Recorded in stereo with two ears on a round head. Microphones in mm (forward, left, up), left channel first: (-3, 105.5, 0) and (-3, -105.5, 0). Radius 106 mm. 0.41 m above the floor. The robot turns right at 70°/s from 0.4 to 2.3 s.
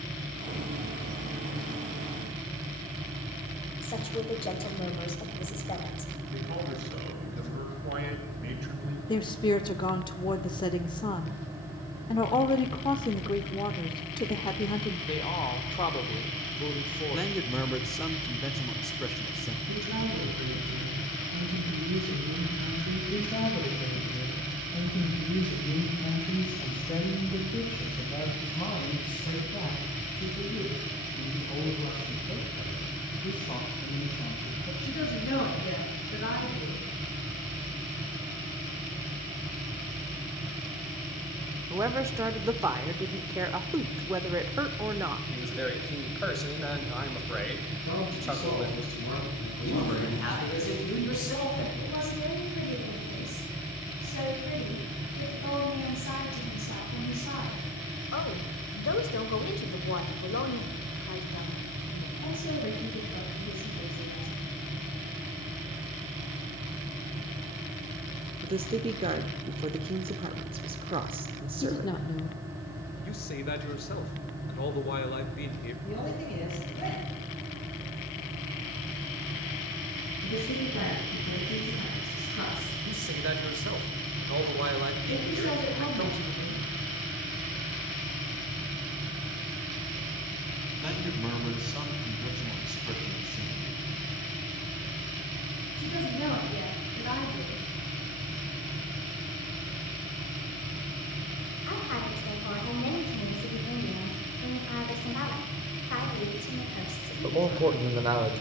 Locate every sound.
3.8 s a woman speaking: 25° left (ahead or behind), 2.5 m
6.3 s a man speaking: 50° right (ahead or behind), 3.5 m
9.1 s a woman speaking: 20° left (ahead or behind), 0.9 m
15.1 s a man speaking: 20° left (ahead or behind), 0.9 m
17.1 s a man speaking: centre (ahead or behind), 0.8 m
19.7 s a woman speaking: 70° right (ahead or behind), 3.5 m
23.1 s a woman speaking: 20° left (ahead or behind), 2.5 m
28.4 s a man speaking: 20° left (ahead or behind), 2.5 m
34.8 s a woman speaking: 50° left (ahead or behind), 5 m
41.7 s a woman speaking: 10° right (ahead or behind), 0.8 m
45.3 s a man speaking: centre (ahead or behind), 2 m
47.9 s a man speaking: 75° left (ahead or behind), 8.5 m
49.6 s a man speaking: 60° left (ahead or behind), 5.5 m
51.8 s a woman speaking: 80° left, 8.5 m
58.1 s a woman speaking: 55° left (ahead or behind), 1.7 m
62.2 s a woman speaking: 40° left (ahead or behind), 4.5 m
68.4 s a woman speaking: 25° right (ahead or behind), 0.8 m
71.6 s a woman speaking: 15° left (ahead or behind), 0.8 m
73.0 s a man speaking: 40° left (ahead or behind), 1.1 m
75.8 s a woman speaking: 35° left (ahead or behind), 8.5 m
80.2 s a woman speaking: 65° left (ahead or behind), 3.5 m
82.8 s a man speaking: 55° right (ahead or behind), 1.8 m
85.1 s a woman speaking: 60° left (ahead or behind), 6.5 m
90.8 s a man speaking: 5° right (ahead or behind), 3.5 m
95.8 s a woman speaking: 35° left (ahead or behind), 5 m
101.7 s a woman speaking: 50° left (ahead or behind), 2.5 m
107.2 s a man speaking: 20° right (ahead or behind), 1.1 m